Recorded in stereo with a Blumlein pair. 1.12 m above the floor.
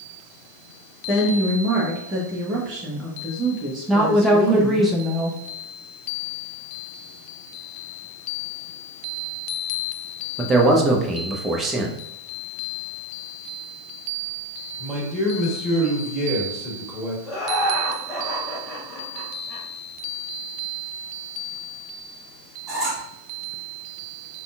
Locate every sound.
1.1 s a woman speaking: 20° right, 0.9 m
3.9 s a woman speaking: 5° right, 0.8 m
10.4 s a man speaking: 15° right, 0.9 m
14.8 s a man speaking: 5° left, 1.9 m
17.3 s laughter: 20° left, 1.4 m
22.7 s a squeak: 15° right, 1.6 m